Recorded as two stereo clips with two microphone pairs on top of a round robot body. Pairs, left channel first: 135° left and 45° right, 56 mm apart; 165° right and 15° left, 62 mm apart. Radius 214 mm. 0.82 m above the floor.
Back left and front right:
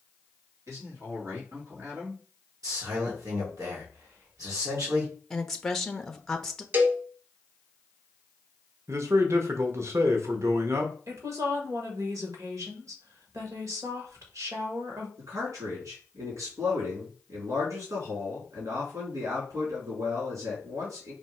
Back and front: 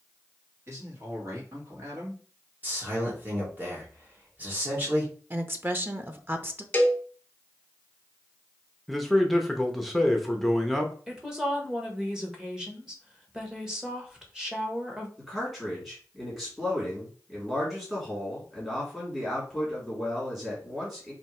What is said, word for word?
Isn't it all right, Uncle Adam? Silent thing up there is essentially an expression of obst- It is very difficult to say if we're going up. It was on one of these occasions that a soft shower of the cartridge, in exploding, enlarges the hole, and often the output of the well is at once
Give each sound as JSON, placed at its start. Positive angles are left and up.
{"t": 0.7, "sound": "a man speaking", "azimuth_deg": -20, "distance_m": 2.5}
{"t": 2.6, "sound": "a man speaking", "azimuth_deg": -45, "distance_m": 1.7}
{"t": 5.3, "sound": "a woman speaking", "azimuth_deg": 60, "distance_m": 0.8}
{"t": 6.7, "sound": "a cowbell", "azimuth_deg": -100, "distance_m": 0.9}
{"t": 8.9, "sound": "a man speaking", "azimuth_deg": -70, "distance_m": 1.0}
{"t": 11.1, "sound": "a woman speaking", "azimuth_deg": -60, "distance_m": 1.5}
{"t": 15.2, "sound": "a man speaking", "azimuth_deg": -70, "distance_m": 2.0}